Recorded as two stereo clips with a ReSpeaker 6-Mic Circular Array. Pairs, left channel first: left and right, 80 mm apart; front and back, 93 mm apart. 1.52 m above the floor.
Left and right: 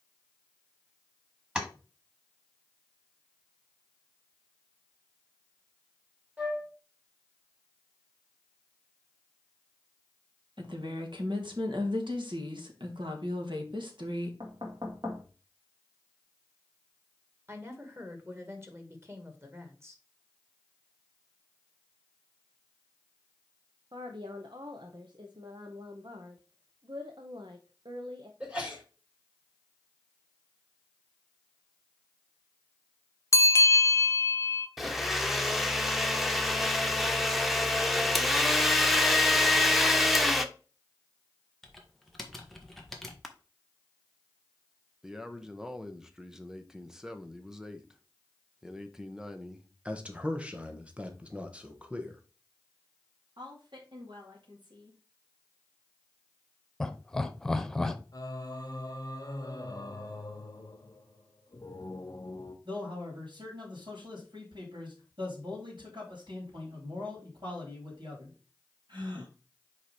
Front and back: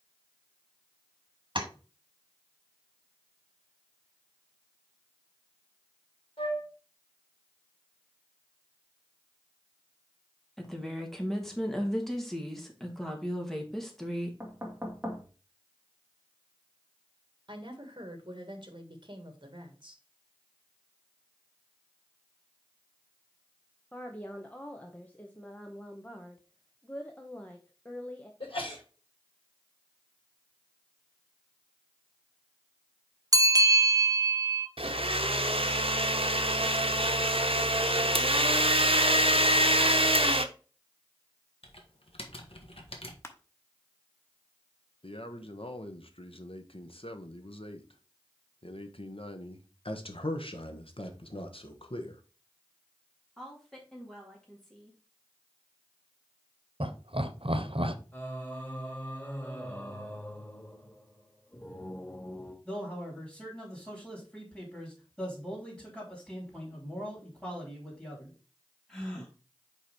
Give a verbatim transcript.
At the very commencement of the disease, a globule of Apis three. I never heard what eventually became of the rats. Far beyond all others is Madame Lombard, good alike early and... The average in all industries in eighteen seventy was eight. In eighteen ninety, as to her shyness, that was not so clear. All fit and well, I can see. Ha ha ha ha. Though, however, certain of the socialist free papers thus boldly took up a standpoint of moral equality with the other.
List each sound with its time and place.
1.6 s tapping: 165° right, 1.5 m
6.4 s a flute: 20° right, 3.5 m
10.6 s a woman speaking: 85° right, 1.7 m
14.4 s knocking: 105° right, 2 m
17.5 s a woman speaking: 145° right, 1.7 m
23.9 s a woman speaking: 75° right, 0.8 m
28.4 s a sneeze: 15° right, 4 m
33.3 s a bell: 135° left, 0.6 m
34.8 s a blender: straight behind, 0.7 m
41.6 s typing on a keyboard: 5° left, 1.4 m
43.2 s crushing: 5° left, 1.1 m
45.0 s a man speaking: 5° right, 0.9 m
49.9 s a man speaking: 15° right, 1.1 m
53.4 s a woman speaking: 85° right, 2 m
56.8 s laughter: 175° left, 0.9 m
58.1 s singing: 70° left, 1.3 m
62.6 s a man speaking: 85° right, 4 m
68.9 s a gasp: 85° right, 4 m